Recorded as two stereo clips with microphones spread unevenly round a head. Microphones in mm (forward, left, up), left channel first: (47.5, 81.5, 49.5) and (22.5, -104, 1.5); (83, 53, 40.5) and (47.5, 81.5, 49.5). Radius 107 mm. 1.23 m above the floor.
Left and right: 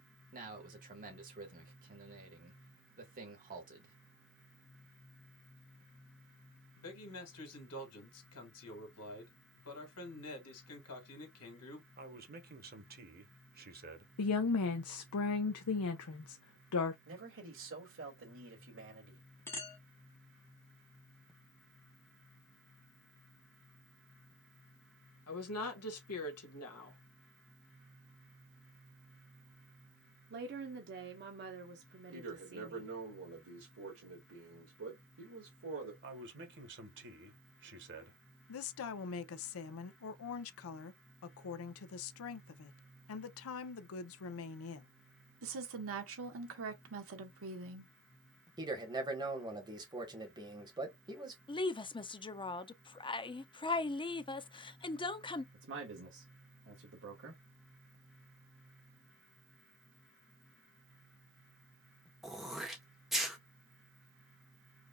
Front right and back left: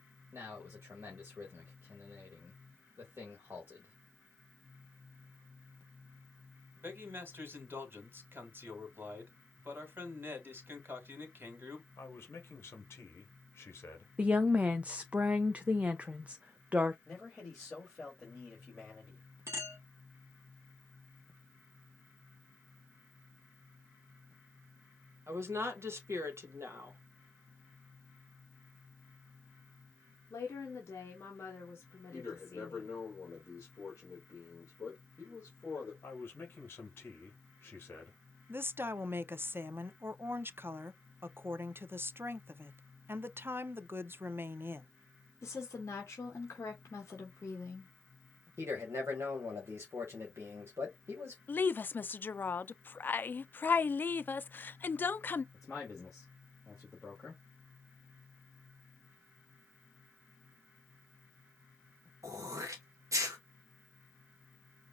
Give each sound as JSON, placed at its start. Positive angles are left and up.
{"t": 0.3, "sound": "a man speaking", "azimuth_deg": -150, "distance_m": 1.3}
{"t": 6.8, "sound": "a man speaking", "azimuth_deg": 95, "distance_m": 2.0}
{"t": 12.0, "sound": "a man speaking", "azimuth_deg": -70, "distance_m": 1.1}
{"t": 14.2, "sound": "a woman speaking", "azimuth_deg": 75, "distance_m": 0.6}
{"t": 17.1, "sound": "a man speaking", "azimuth_deg": -125, "distance_m": 2.0}
{"t": 19.5, "sound": "a clink", "azimuth_deg": 155, "distance_m": 0.8}
{"t": 25.3, "sound": "a woman speaking", "azimuth_deg": 110, "distance_m": 1.5}
{"t": 30.3, "sound": "a woman speaking", "azimuth_deg": -70, "distance_m": 0.9}
{"t": 32.1, "sound": "a man speaking", "azimuth_deg": -100, "distance_m": 2.0}
{"t": 36.0, "sound": "a man speaking", "azimuth_deg": -85, "distance_m": 1.6}
{"t": 38.5, "sound": "a woman speaking", "azimuth_deg": 95, "distance_m": 0.5}
{"t": 45.4, "sound": "a woman speaking", "azimuth_deg": -85, "distance_m": 1.2}
{"t": 48.6, "sound": "a man speaking", "azimuth_deg": -165, "distance_m": 1.2}
{"t": 51.5, "sound": "a woman speaking", "azimuth_deg": 10, "distance_m": 0.6}
{"t": 55.5, "sound": "a man speaking", "azimuth_deg": -120, "distance_m": 1.4}
{"t": 62.2, "sound": "throat clearing", "azimuth_deg": 170, "distance_m": 0.5}